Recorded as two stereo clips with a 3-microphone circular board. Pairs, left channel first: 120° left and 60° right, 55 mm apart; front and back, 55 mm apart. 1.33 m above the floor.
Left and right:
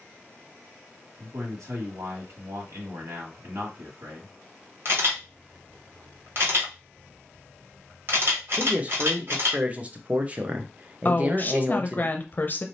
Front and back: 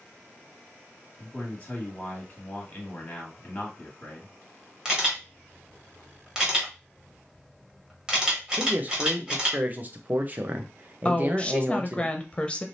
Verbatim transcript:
I'm going to tell you why I can walk anywhere now and not be afraid. He gives free experientials to poor children. A Oh, dinner she's annual not a to the... grand person.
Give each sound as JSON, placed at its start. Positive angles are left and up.
{"t": 1.2, "sound": "a man speaking", "azimuth_deg": -65, "distance_m": 1.8}
{"t": 4.8, "sound": "a camera shutter", "azimuth_deg": -105, "distance_m": 1.6}
{"t": 8.6, "sound": "a man speaking", "azimuth_deg": -120, "distance_m": 0.8}
{"t": 11.1, "sound": "a woman speaking", "azimuth_deg": 65, "distance_m": 0.6}